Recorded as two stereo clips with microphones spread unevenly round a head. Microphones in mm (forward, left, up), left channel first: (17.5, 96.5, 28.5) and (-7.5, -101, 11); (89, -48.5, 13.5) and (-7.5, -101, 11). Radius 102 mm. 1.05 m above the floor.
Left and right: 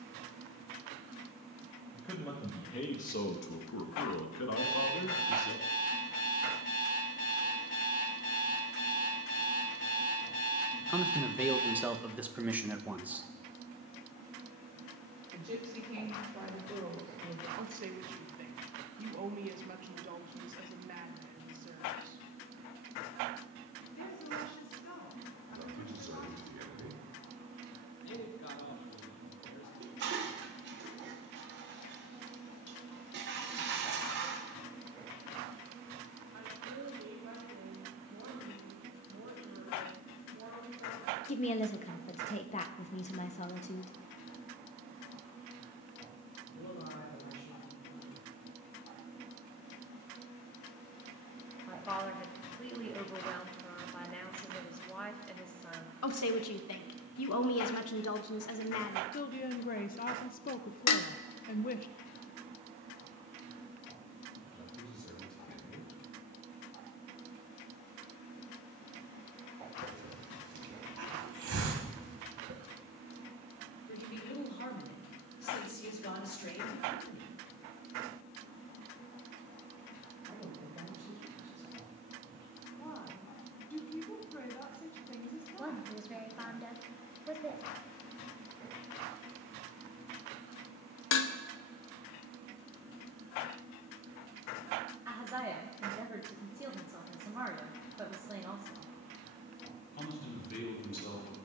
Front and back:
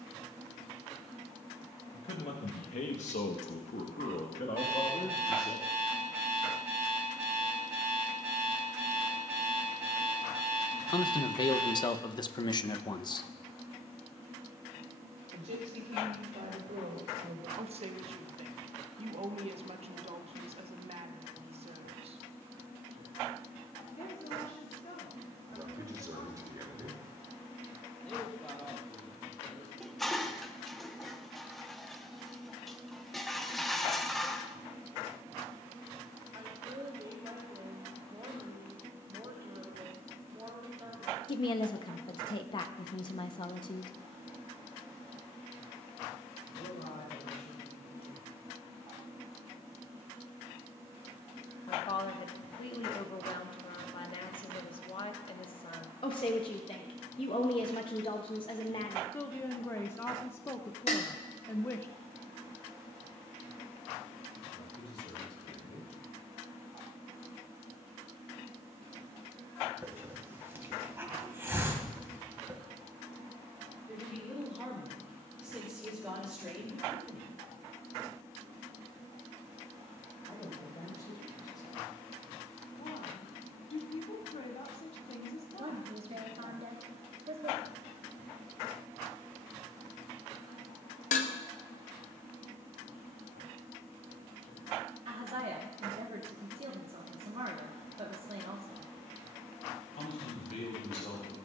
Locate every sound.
1.9 s a man speaking: 5° right, 1.6 m; by 5.5 s 105° left, 2 m
4.5 s an alarm clock: 130° left, 4.5 m
10.9 s a man speaking: 20° right, 0.8 m
15.3 s a woman speaking: 160° right, 3.5 m
17.6 s a woman speaking: 140° right, 1.2 m
24.0 s a woman speaking: 85° left, 2.0 m
25.5 s a man speaking: 95° right, 2.5 m
28.0 s a man speaking: 110° left, 1.6 m
29.8 s dishes clattering: 60° right, 1.2 m
36.3 s a woman speaking: 105° right, 3 m
41.3 s a woman speaking: 40° left, 0.7 m
46.5 s a man speaking: 45° left, 4 m
51.7 s a woman speaking: 5° right, 1.3 m
56.0 s a woman speaking: 90° left, 1.0 m
59.1 s a woman speaking: 85° left, 0.5 m
60.9 s dishes clattering: 90° left, 0.6 m
64.5 s a man speaking: 5° right, 5 m
69.8 s a hiss: 85° right, 1.9 m
73.9 s a woman speaking: 125° left, 3 m
80.3 s a man speaking: 20° right, 5 m
82.8 s a woman speaking: straight ahead, 2.5 m
85.6 s a woman speaking: straight behind, 1.3 m
91.1 s dishes clattering: 55° left, 0.8 m
95.0 s a woman speaking: 165° right, 1.2 m
99.9 s a man speaking: 35° left, 4 m